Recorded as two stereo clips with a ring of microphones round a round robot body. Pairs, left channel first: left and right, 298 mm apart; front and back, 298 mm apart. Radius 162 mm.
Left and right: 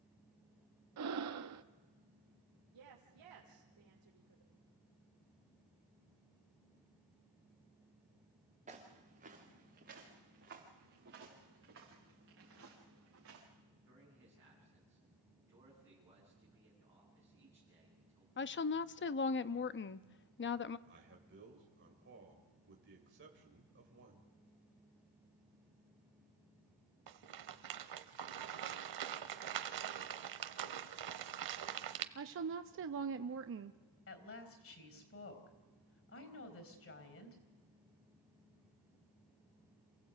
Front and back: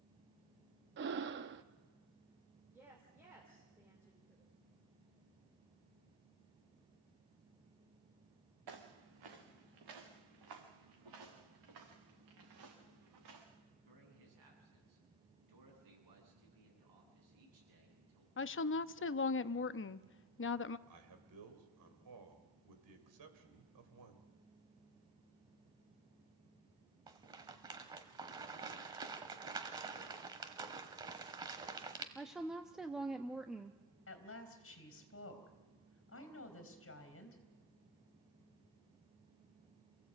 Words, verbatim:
Yes, yes, they answered eagerly. During his absence, Dorothy was to be in the office each day until I shall not stay long at Morton, now that my I have bills on all with the exception of one. I shall not stay long at Morton. At last she spoke. I know this giant.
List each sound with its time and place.
1.0 s breathing: 125° right, 0.7 m
2.7 s a woman speaking: 95° right, 3 m
8.7 s footsteps: 160° right, 4 m; by 13.4 s 145° right, 5.5 m
13.8 s a man speaking: 175° right, 8.5 m
18.4 s a woman speaking: 45° left, 0.7 m
20.9 s a man speaking: 150° right, 2.5 m
27.1 s a rattle: 105° right, 0.9 m
32.1 s a woman speaking: 95° right, 0.6 m
34.1 s a woman speaking: 45° left, 3.5 m